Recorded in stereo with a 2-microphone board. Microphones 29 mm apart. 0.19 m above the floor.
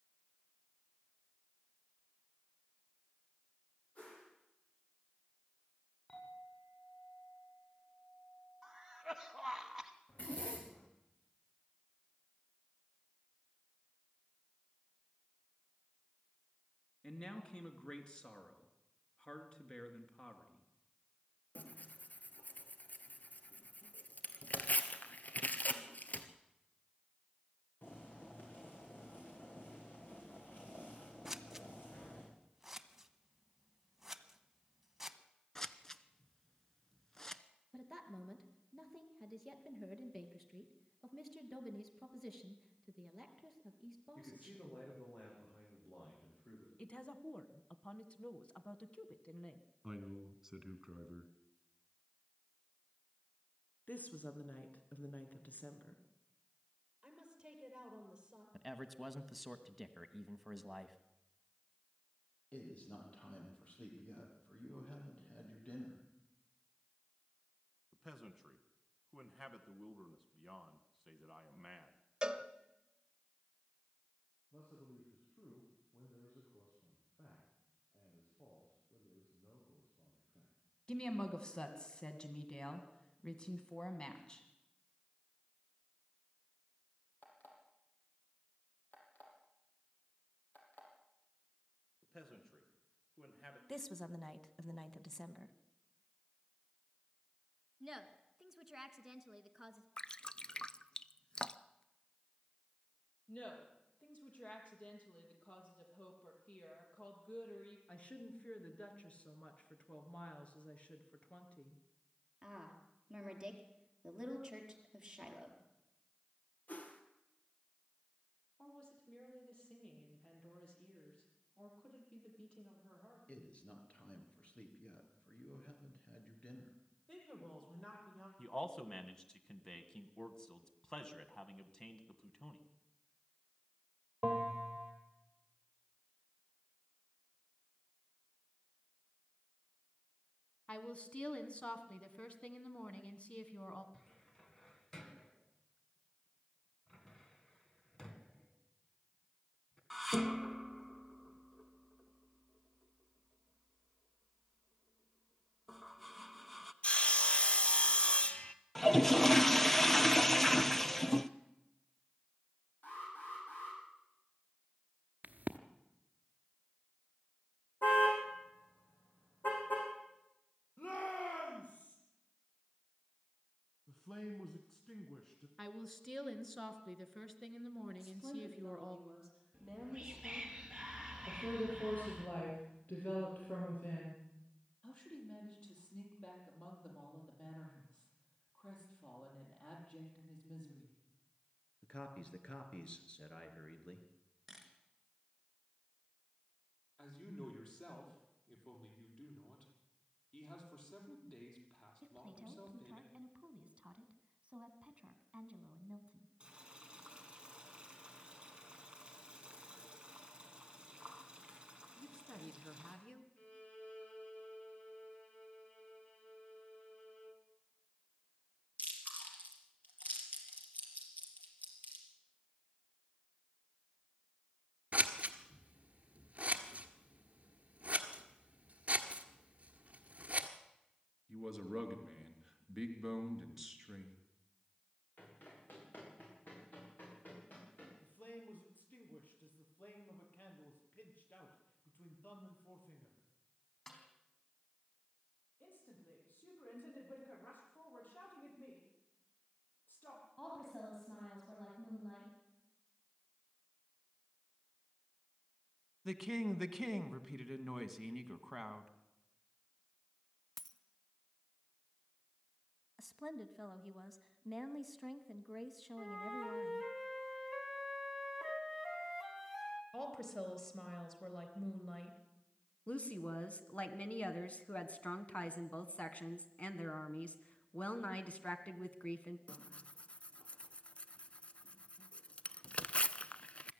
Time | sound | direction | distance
4.0 | a whoosh | 40° left (ahead or behind) | 8 m
6.1 | a clink | 35° left (ahead or behind) | 10 m
8.6 | a cough | centre (ahead or behind) | 1.2 m
10.1 | a zipper | 45° left (ahead or behind) | 3.5 m
17.0 | a man speaking | 35° left (ahead or behind) | 2.5 m
21.6 | tearing paper | 60° left (ahead or behind) | 1.4 m
27.8 | boiling | 75° left (ahead or behind) | 8.5 m
31.2 | scissors | 10° right (ahead or behind) | 1.0 m
35.5 | scissors | 15° left (ahead or behind) | 0.9 m
37.7 | a woman speaking | centre (ahead or behind) | 3 m
44.1 | a man speaking | 70° left (ahead or behind) | 9.5 m
46.8 | a woman speaking | 40° left (ahead or behind) | 1.4 m
49.8 | a man speaking | 10° right (ahead or behind) | 2 m
53.9 | a woman speaking | 60° left (ahead or behind) | 2.5 m
57.0 | a woman speaking | 25° right (ahead or behind) | 4.5 m
58.5 | a man speaking | centre (ahead or behind) | 1.1 m
62.5 | a man speaking | 40° left (ahead or behind) | 6.5 m
67.9 | a man speaking | centre (ahead or behind) | 1.2 m
72.2 | a cowbell | 25° right (ahead or behind) | 1.5 m
74.5 | a man speaking | 75° left (ahead or behind) | 5 m
80.9 | a woman speaking | 30° left (ahead or behind) | 1.7 m
87.2 | an alarm clock | 80° left | 4.5 m
92.0 | a man speaking | 15° left (ahead or behind) | 3.5 m
93.7 | a woman speaking | 15° left (ahead or behind) | 1.1 m
97.8 | a woman speaking | 15° right (ahead or behind) | 1.8 m
100.0 | dripping | 25° left (ahead or behind) | 0.5 m
103.3 | a woman speaking | 55° left (ahead or behind) | 5 m
107.9 | a woman speaking | 40° left (ahead or behind) | 3 m
112.4 | a woman speaking | 15° right (ahead or behind) | 4.5 m
116.7 | a whoosh | 60° left (ahead or behind) | 2 m
118.6 | a woman speaking | 25° left (ahead or behind) | 7 m
123.3 | a man speaking | 40° left (ahead or behind) | 3.5 m
127.1 | a woman speaking | 15° left (ahead or behind) | 8 m
128.4 | a man speaking | 20° left (ahead or behind) | 1.5 m
134.2 | a bell | 30° right (ahead or behind) | 4 m
140.7 | a woman speaking | 40° left (ahead or behind) | 1.8 m
143.9 | a cupboard door | 20° left (ahead or behind) | 2 m
149.9 | dishes clattering | 5° left (ahead or behind) | 0.9 m
156.8 | sawing | 40° left (ahead or behind) | 0.8 m
158.8 | a toilet flushing | 5° left (ahead or behind) | 0.7 m
162.8 | an alarm | 80° left | 9.5 m
165.2 | a crack | 70° right (ahead or behind) | 0.9 m
167.8 | a car horn | 85° left | 6 m
170.8 | a shout | 65° left (ahead or behind) | 6 m
173.9 | a man speaking | 15° left (ahead or behind) | 1.7 m
175.6 | a woman speaking | 5° left (ahead or behind) | 2 m
178.0 | a woman speaking | 5° right (ahead or behind) | 6.5 m
179.5 | whispering | 10° right (ahead or behind) | 3.5 m
181.3 | a woman speaking | 60° left (ahead or behind) | 6 m
184.8 | a woman speaking | 45° left (ahead or behind) | 6.5 m
191.8 | a man speaking | 30° left (ahead or behind) | 2.5 m
194.5 | a camera shutter | centre (ahead or behind) | 3 m
197.0 | a man speaking | 40° left (ahead or behind) | 5.5 m
202.0 | a woman speaking | 45° right (ahead or behind) | 1.9 m
206.4 | boiling | 35° right (ahead or behind) | 5 m
212.0 | a woman speaking | 30° left (ahead or behind) | 2 m
213.4 | a violin | 50° left (ahead or behind) | 3 m
218.8 | chewing | 60° left (ahead or behind) | 4 m
224.9 | scissors | 50° right (ahead or behind) | 1.4 m
231.3 | a man speaking | 10° right (ahead or behind) | 3 m
235.2 | running footsteps | 80° left | 10 m
238.0 | a man speaking | 75° left (ahead or behind) | 4.5 m
243.9 | a snare drum | 15° left (ahead or behind) | 4 m
245.6 | a woman speaking | 70° left (ahead or behind) | 8 m
250.4 | a woman speaking | 25° left (ahead or behind) | 7 m
256.1 | a woman speaking | 10° right (ahead or behind) | 1.6 m
260.6 | a dropped coin | 5° left (ahead or behind) | 0.8 m
263.0 | a woman speaking | centre (ahead or behind) | 1.1 m
266.0 | a flute | 10° left (ahead or behind) | 2.5 m
269.9 | a woman speaking | 20° left (ahead or behind) | 3.5 m
272.9 | a woman speaking | 50° left (ahead or behind) | 1.6 m
279.5 | tearing paper | 45° left (ahead or behind) | 0.5 m